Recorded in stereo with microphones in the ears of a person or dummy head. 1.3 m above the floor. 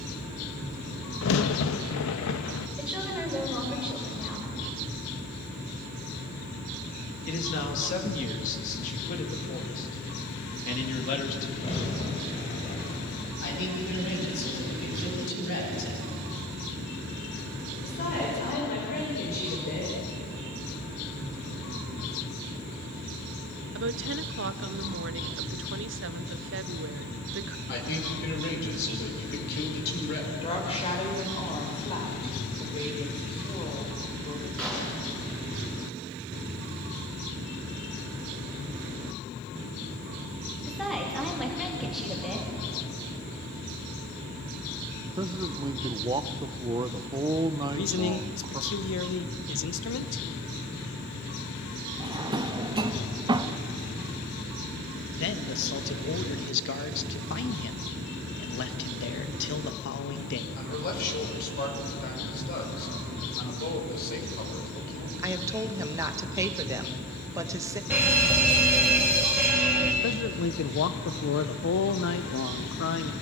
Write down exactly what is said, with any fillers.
The children are no longer children now. It is now seven years since you quitted the forest, and in your letters to me, I think we can arrange it so that we can kill the two rabbits. Besides, I and my friend can cheat a bit. About ten o'clock on the morning of the twenty-seventh of February, the... I think we can arrange it so that you can kill the two rabbits. Dark shadows and arms flash, the waves swirl. Besides, I and my friend can shoot a bit. President Lincoln walked the floor the whole night. Reasoning long. Is peculiarly his instrument. Then the Sultan ordered his guards to find him and left him there until the following day. On her left shoulder sparkled diamond studs. On a bow was safe cover of the king. I have told him not to pay for them, but to sit. President Lincoln walked the floor the whole night long, crying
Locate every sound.
1.2 s a crack: 75° left (ahead or behind), 1.1 m
2.8 s a woman speaking: 5° right (ahead or behind), 8 m
7.3 s a man speaking: 45° left (ahead or behind), 2 m
11.6 s a crack: 35° left (ahead or behind), 5.5 m
13.4 s a man speaking: 85° left, 10 m
17.8 s a woman speaking: 50° left (ahead or behind), 4.5 m
23.8 s a woman speaking: 60° right (ahead or behind), 0.9 m
27.7 s a man speaking: 60° left (ahead or behind), 5 m
30.3 s a woman speaking: 30° left (ahead or behind), 5.5 m
34.6 s an explosion: 5° left (ahead or behind), 10 m
40.6 s a woman speaking: centre (ahead or behind), 3 m
45.2 s a man speaking: 25° right (ahead or behind), 0.6 m
47.6 s a man speaking: 80° left, 1.0 m
52.0 s a drawer: 20° right (ahead or behind), 0.8 m
55.1 s a man speaking: 60° left (ahead or behind), 1.3 m
60.5 s a man speaking: 50° left (ahead or behind), 5.5 m
65.2 s a woman speaking: 15° right (ahead or behind), 1.3 m
67.9 s a fire alarm: 5° right (ahead or behind), 3.5 m
70.0 s a man speaking: 70° left (ahead or behind), 0.8 m